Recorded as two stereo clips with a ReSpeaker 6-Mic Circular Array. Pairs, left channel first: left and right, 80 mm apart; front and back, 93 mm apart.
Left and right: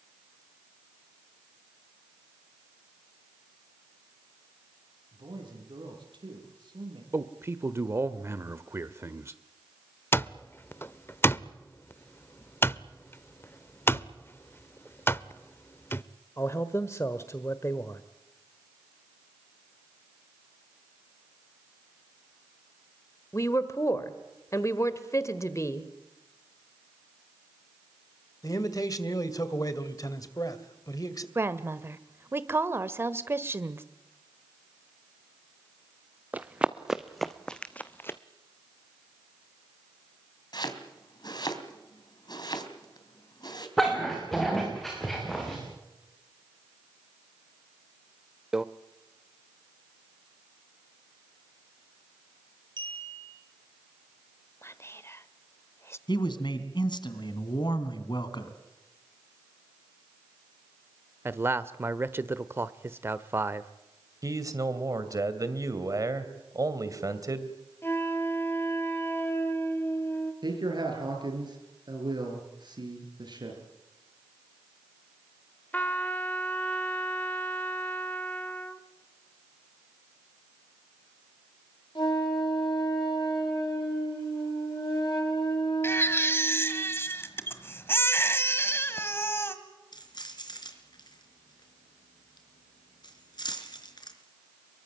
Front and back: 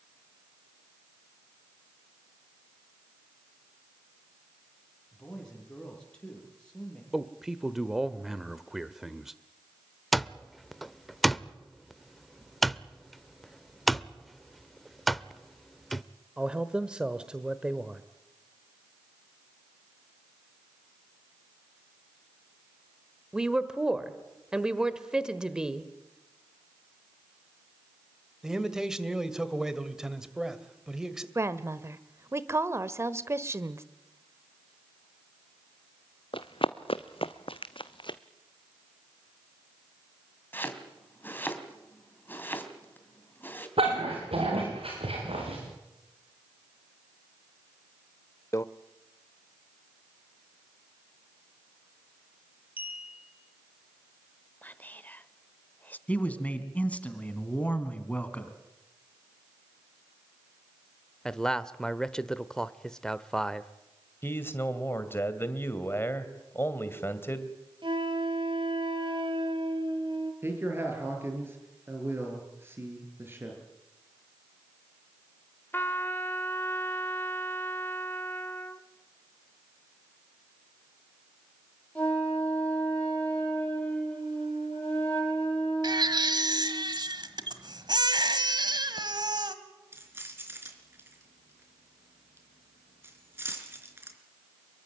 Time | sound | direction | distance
5.1 | a man speaking | 80° right | 8 m
7.1 | a man speaking | 95° right | 0.9 m
10.1 | an alarm clock | 90° left | 0.7 m
16.4 | a man speaking | 105° left | 1.2 m
23.3 | a woman speaking | 105° left | 1.5 m
28.4 | a man speaking | 100° left | 2 m
31.4 | a woman speaking | 135° right | 1.1 m
36.3 | running footsteps | 20° right | 1.4 m
40.5 | chopping | 70° left | 3 m
43.8 | a dog barking | 175° left | 8.5 m
48.5 | a microwave | 15° right | 0.8 m
52.8 | a clink | 105° right | 7 m
54.6 | whispering | 60° left | 1.2 m
56.1 | a man speaking | 75° left | 2.5 m
61.2 | a man speaking | 75° right | 0.9 m
64.2 | a man speaking | 60° right | 2 m
67.8 | a flute | 150° left | 2.5 m
70.4 | a man speaking | 115° right | 7 m
75.7 | a trumpet | 40° left | 1.5 m
82.0 | a flute | 75° left | 9 m
85.8 | a baby crying | 150° left | 1.5 m
89.9 | keys jangling | 115° left | 4 m